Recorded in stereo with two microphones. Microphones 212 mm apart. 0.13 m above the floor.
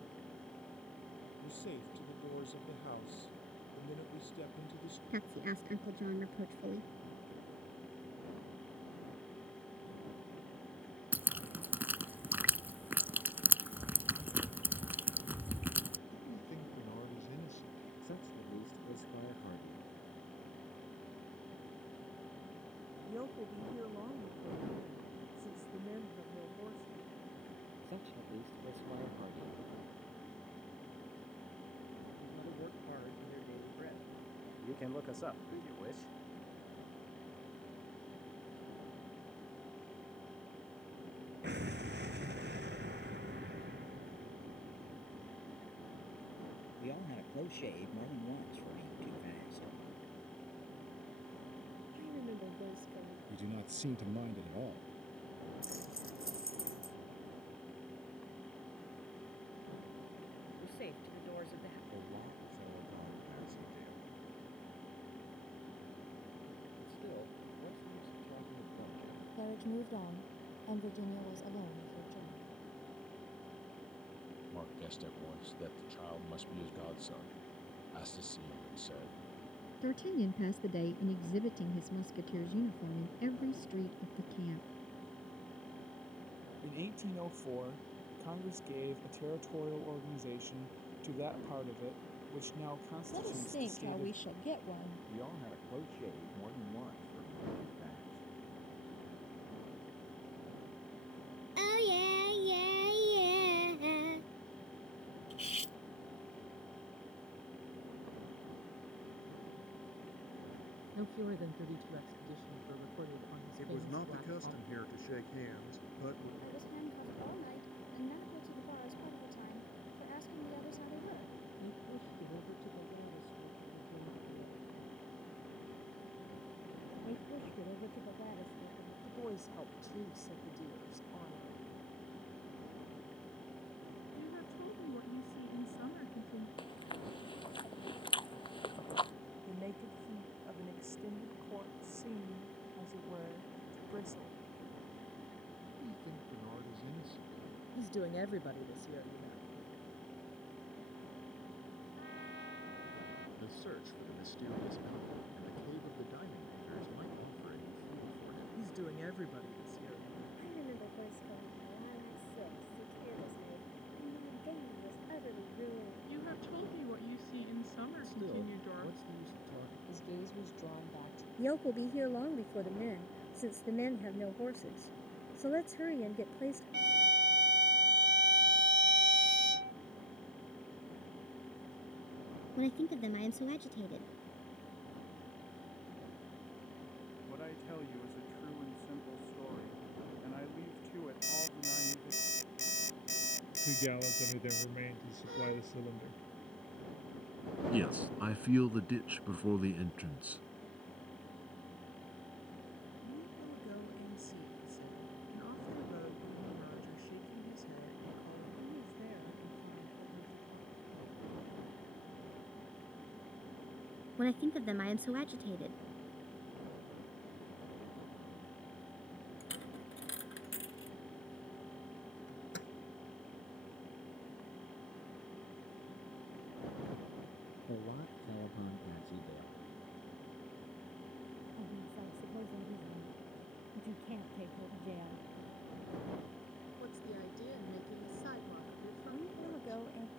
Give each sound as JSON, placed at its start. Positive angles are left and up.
{"t": 1.4, "sound": "a man speaking", "side_deg": 60}
{"t": 5.1, "sound": "a woman speaking", "side_deg": -45}
{"t": 11.1, "sound": "dripping", "side_deg": -10}
{"t": 16.1, "sound": "a man speaking", "side_deg": 35}
{"t": 18.0, "sound": "a man speaking", "side_deg": 60}
{"t": 23.1, "sound": "a woman speaking", "side_deg": -10}
{"t": 27.8, "sound": "a man speaking", "side_deg": -30}
{"t": 32.2, "sound": "a man speaking", "side_deg": 55}
{"t": 34.6, "sound": "a man speaking", "side_deg": 0}
{"t": 41.4, "sound": "an explosion", "side_deg": -55}
{"t": 46.8, "sound": "a man speaking", "side_deg": 50}
{"t": 51.9, "sound": "a woman speaking", "side_deg": -40}
{"t": 53.3, "sound": "a man speaking", "side_deg": -35}
{"t": 55.6, "sound": "keys jangling", "side_deg": 75}
{"t": 60.6, "sound": "a man speaking", "side_deg": 45}
{"t": 61.9, "sound": "a man speaking", "side_deg": -45}
{"t": 66.8, "sound": "a man speaking", "side_deg": 45}
{"t": 69.4, "sound": "a woman speaking", "side_deg": 35}
{"t": 74.5, "sound": "a man speaking", "side_deg": 5}
{"t": 79.8, "sound": "a woman speaking", "side_deg": 40}
{"t": 86.6, "sound": "a man speaking", "side_deg": -10}
{"t": 93.1, "sound": "a woman speaking", "side_deg": 35}
{"t": 95.1, "sound": "a man speaking", "side_deg": 0}
{"t": 101.6, "sound": "singing", "side_deg": -60}
{"t": 105.3, "sound": "cutlery clinking", "side_deg": 30}
{"t": 111.0, "sound": "a woman speaking", "side_deg": -70}
{"t": 113.6, "sound": "a man speaking", "side_deg": 70}
{"t": 116.4, "sound": "a woman speaking", "side_deg": 40}
{"t": 121.6, "sound": "a woman speaking", "side_deg": 65}
{"t": 127.0, "sound": "a woman speaking", "side_deg": 40}
{"t": 129.0, "sound": "a woman speaking", "side_deg": 15}
{"t": 134.2, "sound": "a woman speaking", "side_deg": 80}
{"t": 136.6, "sound": "chewing", "side_deg": 25}
{"t": 139.5, "sound": "a woman speaking", "side_deg": -10}
{"t": 145.6, "sound": "a man speaking", "side_deg": -25}
{"t": 147.8, "sound": "a woman speaking", "side_deg": 60}
{"t": 152.0, "sound": "a trumpet", "side_deg": -55}
{"t": 153.4, "sound": "a man speaking", "side_deg": 75}
{"t": 158.6, "sound": "a woman speaking", "side_deg": 0}
{"t": 160.4, "sound": "a woman speaking", "side_deg": 35}
{"t": 166.1, "sound": "a woman speaking", "side_deg": 75}
{"t": 167.9, "sound": "a man speaking", "side_deg": -75}
{"t": 169.9, "sound": "a woman speaking", "side_deg": 30}
{"t": 171.4, "sound": "a woman speaking", "side_deg": 10}
{"t": 176.7, "sound": "a violin", "side_deg": -60}
{"t": 182.6, "sound": "a woman speaking", "side_deg": 35}
{"t": 187.3, "sound": "a man speaking", "side_deg": 10}
{"t": 191.2, "sound": "an alarm clock", "side_deg": 60}
{"t": 193.7, "sound": "a man speaking", "side_deg": 40}
{"t": 195.2, "sound": "a violin", "side_deg": -70}
{"t": 197.7, "sound": "a man speaking", "side_deg": -5}
{"t": 203.0, "sound": "a woman speaking", "side_deg": 80}
{"t": 208.6, "sound": "a woman speaking", "side_deg": -50}
{"t": 214.2, "sound": "a woman speaking", "side_deg": -10}
{"t": 219.4, "sound": "a dropped coin", "side_deg": 70}
{"t": 222.3, "sound": "a microwave", "side_deg": 60}
{"t": 227.7, "sound": "a man speaking", "side_deg": 60}
{"t": 231.5, "sound": "a woman speaking", "side_deg": -35}
{"t": 236.8, "sound": "a woman speaking", "side_deg": 65}
{"t": 239.1, "sound": "a woman speaking", "side_deg": 15}